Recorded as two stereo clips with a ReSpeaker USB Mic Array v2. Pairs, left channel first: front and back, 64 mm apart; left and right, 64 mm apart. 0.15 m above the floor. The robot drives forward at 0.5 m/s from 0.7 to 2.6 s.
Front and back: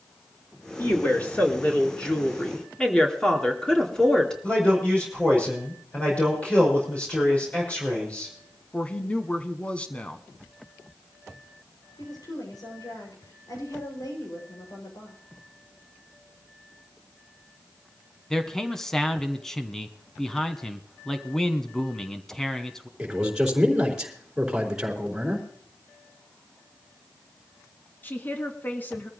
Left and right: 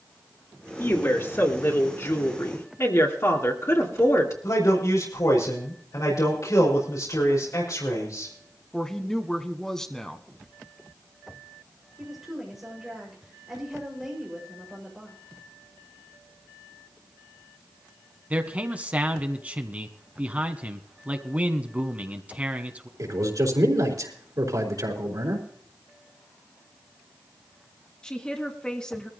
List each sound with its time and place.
0.8 s a woman speaking: 55° left, 3 m; by 4.3 s 75° left, 2.5 m
4.4 s a man speaking: 70° left, 5.5 m
8.7 s a woman speaking: 25° left, 1.0 m
12.0 s a woman speaking: 5° right, 7 m
18.3 s a man speaking: 70° right, 1.1 m
23.0 s a man speaking: 100° right, 4 m
28.0 s a woman speaking: 30° left, 1.7 m